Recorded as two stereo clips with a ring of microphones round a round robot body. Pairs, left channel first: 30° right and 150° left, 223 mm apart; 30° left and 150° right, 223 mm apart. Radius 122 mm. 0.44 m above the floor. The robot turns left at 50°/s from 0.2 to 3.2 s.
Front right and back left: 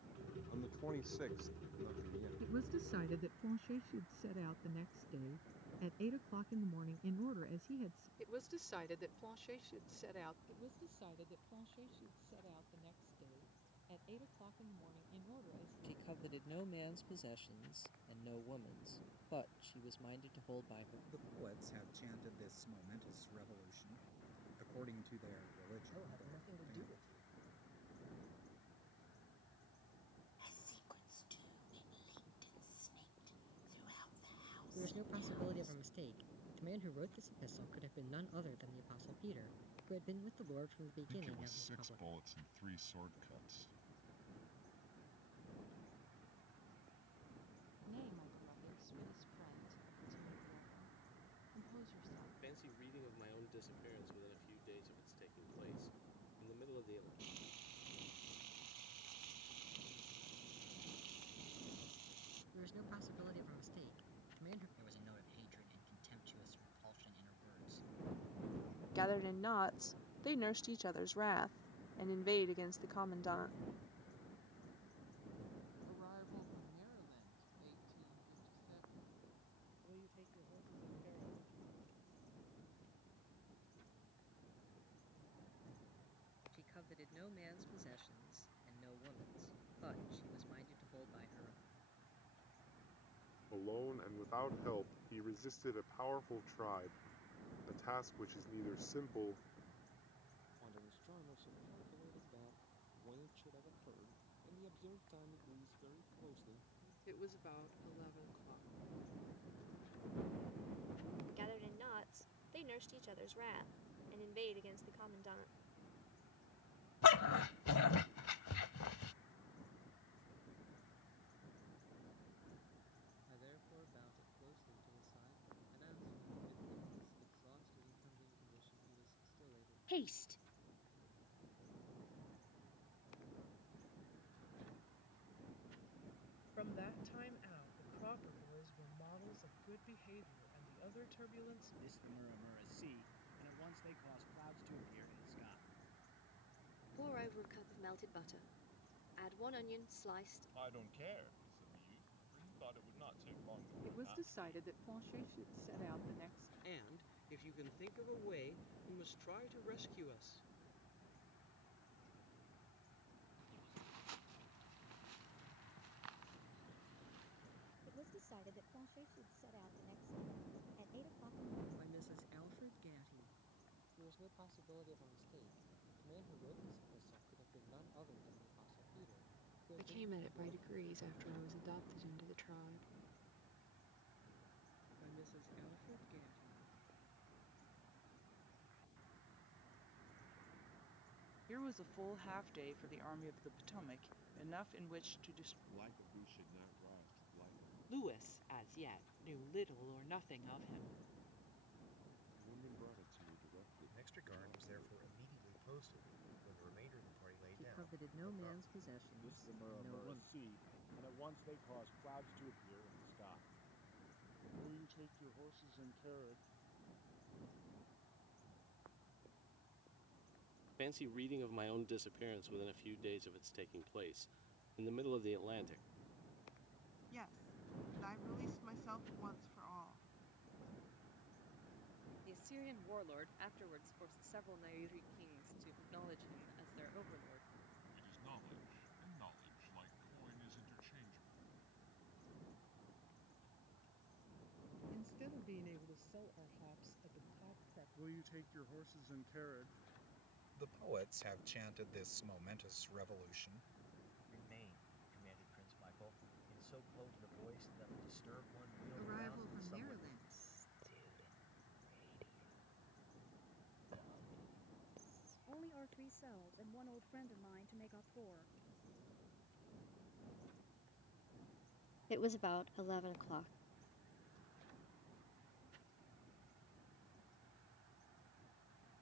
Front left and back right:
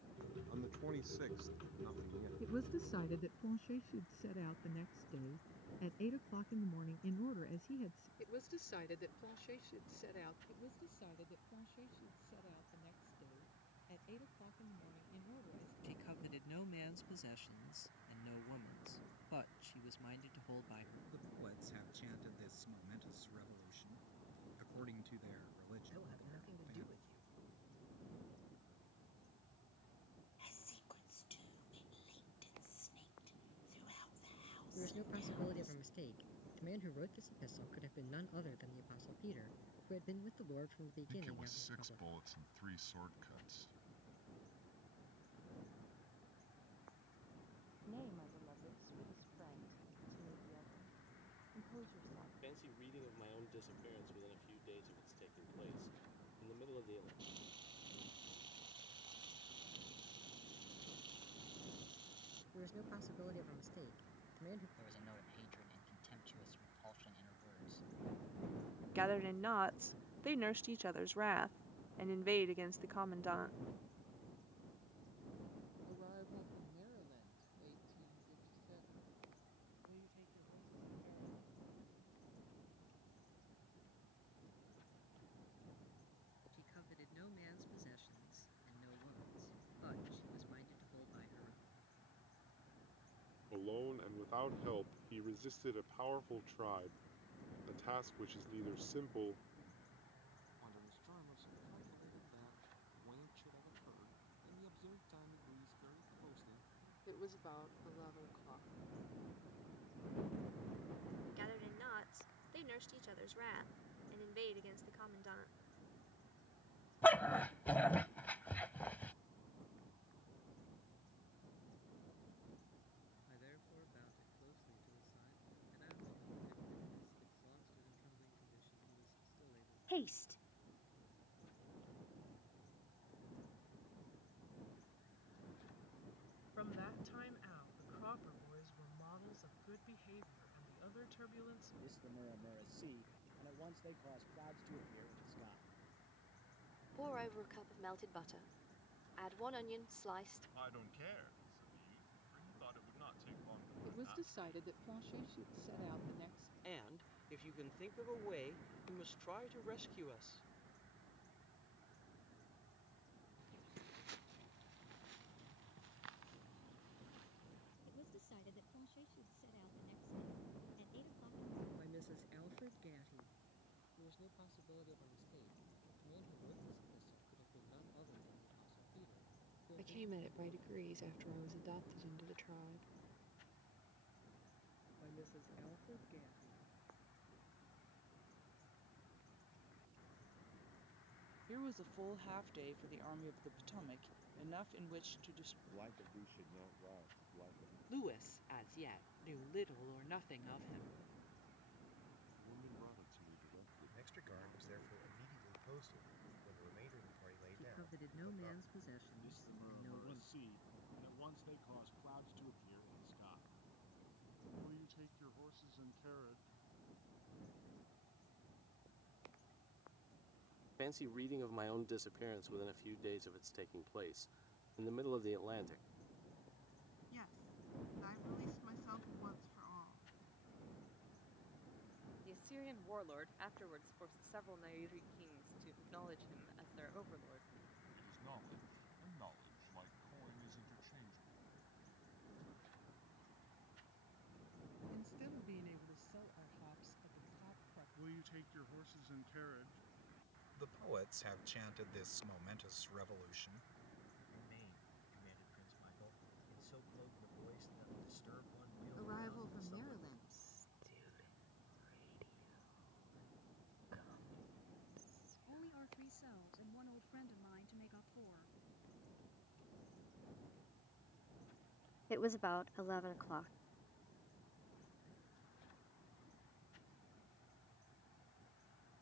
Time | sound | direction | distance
0.5 | a man speaking | 85° right | ?
2.4 | a woman speaking | 130° left | ?
8.2 | a woman speaking | 60° left | ?
10.5 | a woman speaking | 85° left | ?
15.8 | a man speaking | 40° left | ?
21.1 | a man speaking | 135° right | ?
25.9 | a man speaking | 140° right | ?
30.4 | whispering | 10° left | ?
34.8 | a man speaking | 85° left | ?
41.1 | a man speaking | 155° right | ?
47.9 | a woman speaking | 130° left | ?
52.4 | a man speaking | 15° right | ?
57.2 | frying | 140° left | ?
62.5 | a man speaking | 130° left | ?
64.8 | a man speaking | 115° left | ?
69.0 | a woman speaking | 80° right | ?
75.9 | a woman speaking | 155° left | ?
79.8 | a man speaking | 150° right | ?
86.5 | a man speaking | 65° left | ?
93.5 | a man speaking | 100° right | ?
100.6 | a man speaking | 150° right | ?
107.1 | a woman speaking | 30° right | ?
111.4 | a woman speaking | 155° right | ?
117.0 | a dog barking | 55° right | ?
123.3 | a man speaking | 80° left | ?
129.9 | a woman speaking | 45° right | ?
136.6 | a woman speaking | 20° left | ?
141.8 | a man speaking | 135° left | ?
146.9 | a woman speaking | 55° right | ?
150.6 | a man speaking | 150° right | ?
153.8 | a woman speaking | 150° right | ?
156.6 | a woman speaking | 55° right | ?
163.4 | footsteps | 160° left | ?
167.8 | a woman speaking | 70° left | ?
171.8 | a woman speaking | 165° left | ?
174.0 | a man speaking | 75° left | ?
179.8 | a woman speaking | 160° left | ?
185.0 | a woman speaking | 110° left | ?
191.5 | a woman speaking | 130° right | ?
195.7 | a man speaking | 130° left | ?
197.9 | a woman speaking | 5° left | ?
202.4 | a man speaking | 165° right | ?
203.9 | a man speaking | 175° left | ?
207.6 | a man speaking | 75° left | ?
209.2 | a man speaking | 50° left | ?
214.6 | a man speaking | 145° right | ?
220.8 | a man speaking | 145° left | ?
227.1 | a woman speaking | 60° left | ?
232.2 | a woman speaking | 130° left | ?
237.9 | a man speaking | 135° left | ?
244.9 | a woman speaking | 150° right | ?
248.0 | a man speaking | 135° right | ?
250.6 | a man speaking | 165° right | ?
254.3 | a man speaking | 55° left | ?
259.0 | a woman speaking | 105° left | ?
260.3 | whispering | 150° right | ?
265.5 | a woman speaking | 50° left | ?
272.1 | a woman speaking | 40° right | ?